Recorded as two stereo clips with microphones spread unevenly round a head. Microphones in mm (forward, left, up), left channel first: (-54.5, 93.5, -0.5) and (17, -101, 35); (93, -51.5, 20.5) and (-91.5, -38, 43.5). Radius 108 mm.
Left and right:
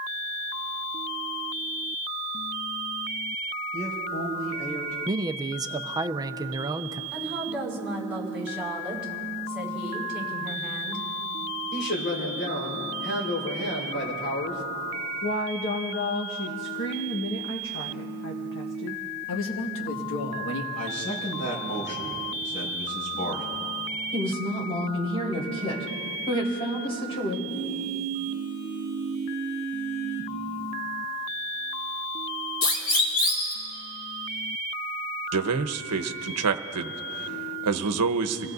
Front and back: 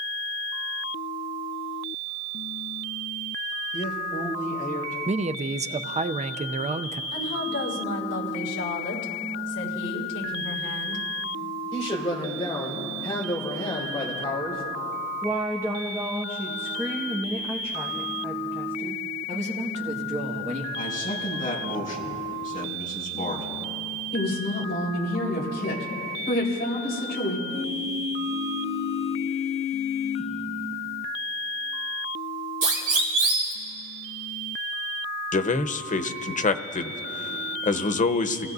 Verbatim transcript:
If only Ayrton. Many of these of high rank in their own country. And how does my lovely Charlotte? Said he, taking her hand. He should run him down, hand over hand, by the powers. Why, Donald, she'd scream the minute I tried it, I protested. I was about to withdraw when he... I second that motion, said Missus Barton. He was not long in hearing of Kit, who had found a situation... Javert's face contracted, as was always the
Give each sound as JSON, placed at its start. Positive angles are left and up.
{"t": 3.7, "sound": "a man speaking", "azimuth_deg": 50, "distance_m": 5.0}
{"t": 5.1, "sound": "a man speaking", "azimuth_deg": -145, "distance_m": 0.6}
{"t": 7.1, "sound": "a woman speaking", "azimuth_deg": 20, "distance_m": 5.0}
{"t": 11.7, "sound": "a man speaking", "azimuth_deg": 70, "distance_m": 4.0}
{"t": 15.2, "sound": "a woman speaking", "azimuth_deg": 95, "distance_m": 1.3}
{"t": 19.3, "sound": "a man speaking", "azimuth_deg": 115, "distance_m": 1.8}
{"t": 20.8, "sound": "a man speaking", "azimuth_deg": 50, "distance_m": 6.0}
{"t": 24.1, "sound": "a woman speaking", "azimuth_deg": 40, "distance_m": 4.0}
{"t": 27.5, "sound": "a phone buzzing", "azimuth_deg": 100, "distance_m": 5.5}
{"t": 32.6, "sound": "a siren", "azimuth_deg": 120, "distance_m": 4.0}
{"t": 35.3, "sound": "a man speaking", "azimuth_deg": -50, "distance_m": 1.0}